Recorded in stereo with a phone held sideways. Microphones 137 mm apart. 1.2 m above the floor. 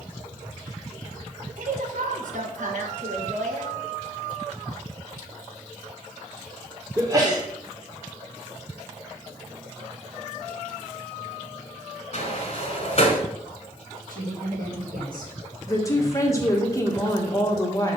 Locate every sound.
1.6 s a woman speaking: 65° right (ahead or behind), 1.2 m
7.0 s a sneeze: 25° right (ahead or behind), 1.0 m
12.1 s a sliding door: 45° left (ahead or behind), 1.7 m
14.1 s a woman speaking: 75° right (ahead or behind), 2.5 m
15.7 s a woman speaking: 20° left (ahead or behind), 1.4 m